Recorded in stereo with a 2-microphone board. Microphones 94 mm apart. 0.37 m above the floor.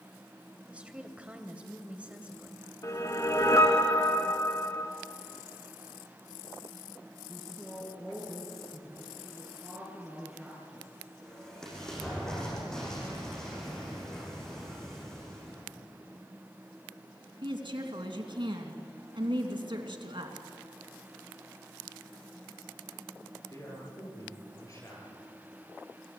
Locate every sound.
0.7 s a woman speaking: 15° right (ahead or behind), 2 m
2.8 s a whoosh: 40° left (ahead or behind), 1.7 m
7.3 s a woman speaking: centre (ahead or behind), 4 m
11.2 s an explosion: 5° left (ahead or behind), 8.5 m
17.4 s a woman speaking: 70° right (ahead or behind), 3 m
23.5 s a man speaking: 40° left (ahead or behind), 8 m